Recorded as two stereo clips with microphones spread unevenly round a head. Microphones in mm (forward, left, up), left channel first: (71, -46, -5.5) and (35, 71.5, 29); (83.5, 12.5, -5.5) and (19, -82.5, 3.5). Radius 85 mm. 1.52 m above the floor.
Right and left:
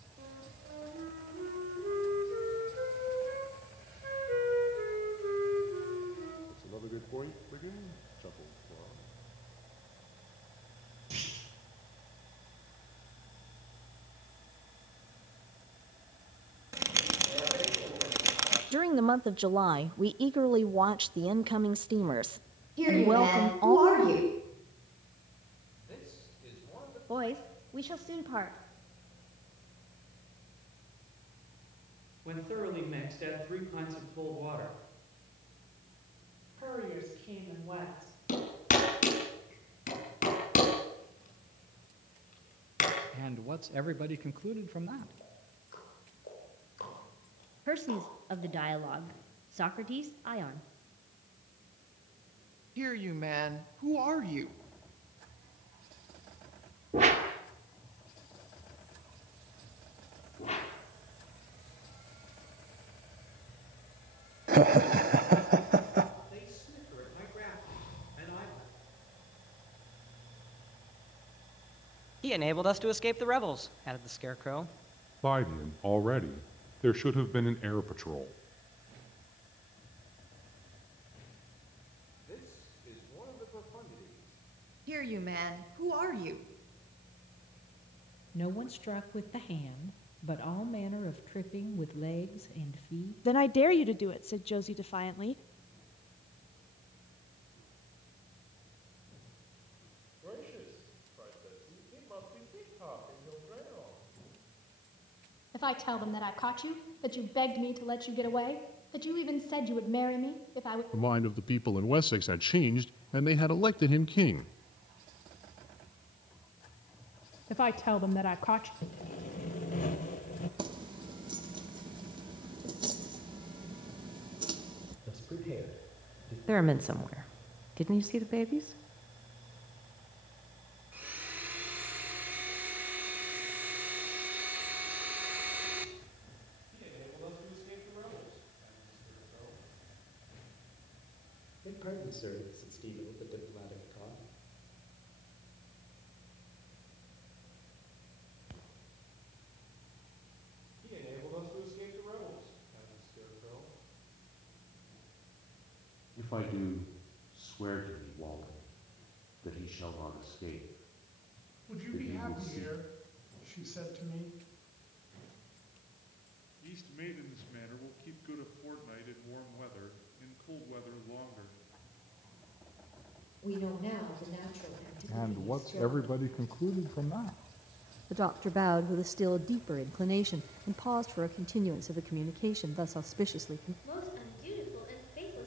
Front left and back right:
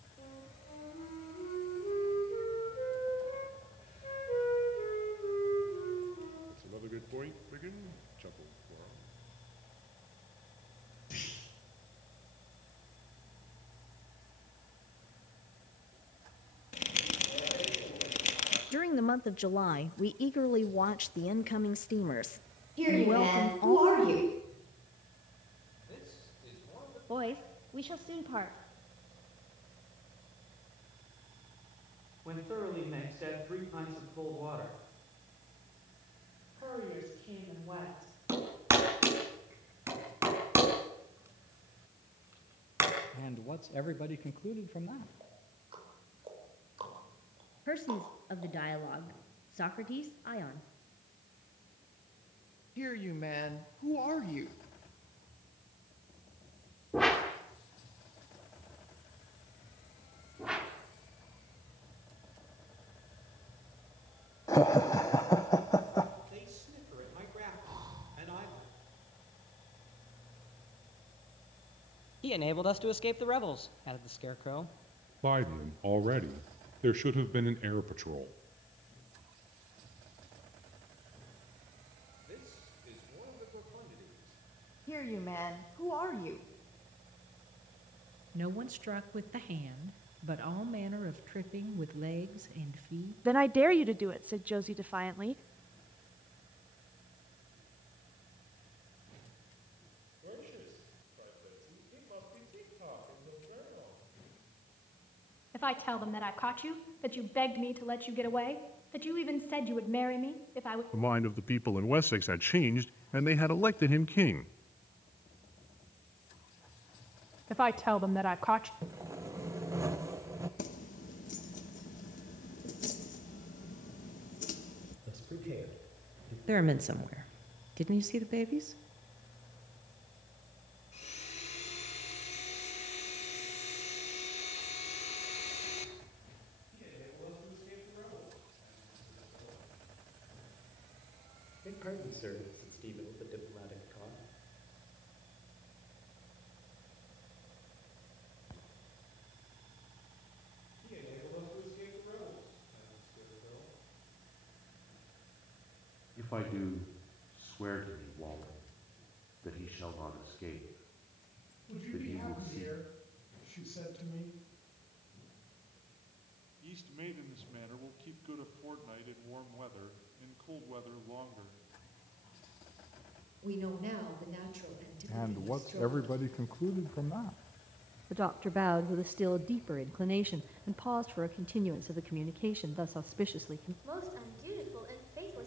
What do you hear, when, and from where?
0.2 s a flute: 115° left, 5.5 m
6.5 s a man speaking: 135° right, 1.9 m
11.1 s a clunk: 75° left, 8.5 m
16.7 s a bell: 45° left, 2.5 m
18.7 s a woman speaking: 55° left, 0.6 m
22.8 s a woman speaking: 175° left, 6.5 m
25.8 s a man speaking: straight ahead, 8.5 m
27.1 s a woman speaking: 170° left, 1.6 m
32.2 s a man speaking: 155° left, 6 m
36.6 s a woman speaking: 165° left, 7.5 m
38.3 s hammering: 60° right, 6.5 m
43.1 s a man speaking: 110° left, 1.2 m
45.2 s ticking: 85° right, 6.5 m
47.7 s a man speaking: 90° left, 1.5 m
52.8 s a woman speaking: 95° left, 1.1 m
56.9 s a whoosh: 145° left, 2.5 m
60.4 s a whoosh: 40° right, 5 m
64.5 s laughter: 130° left, 0.8 m
66.3 s a man speaking: 110° right, 5.5 m
67.6 s breathing: 70° right, 1.3 m
72.2 s a man speaking: 15° left, 1.1 m
75.2 s a man speaking: 165° right, 0.9 m
82.2 s a man speaking: 150° right, 5 m
84.9 s a woman speaking: 130° left, 2 m
88.3 s a woman speaking: 125° right, 1.3 m
93.2 s a woman speaking: 45° right, 0.5 m
100.2 s a man speaking: 170° right, 5.5 m
105.5 s a woman speaking: 20° right, 3.5 m
110.9 s a man speaking: 15° right, 0.5 m
117.5 s a woman speaking: 45° right, 0.8 m
118.8 s sawing: 60° right, 1.3 m
120.6 s keys jangling: 65° left, 1.3 m
125.1 s a man speaking: 165° right, 6.5 m
126.5 s a woman speaking: 170° right, 0.9 m
130.9 s a blender: 30° left, 2.5 m
136.7 s a man speaking: 75° left, 10 m
141.6 s a man speaking: 20° right, 6.5 m
148.5 s a splash: 130° left, 3.5 m
150.8 s a man speaking: 65° left, 6 m
156.2 s a man speaking: 20° right, 4 m
161.7 s a man speaking: 20° left, 7.5 m
166.6 s a man speaking: 95° right, 3 m
173.4 s a woman speaking: 130° right, 6 m
175.1 s a man speaking: 10° right, 1.2 m
178.1 s a woman speaking: 160° left, 0.7 m
183.8 s a woman speaking: 60° right, 6 m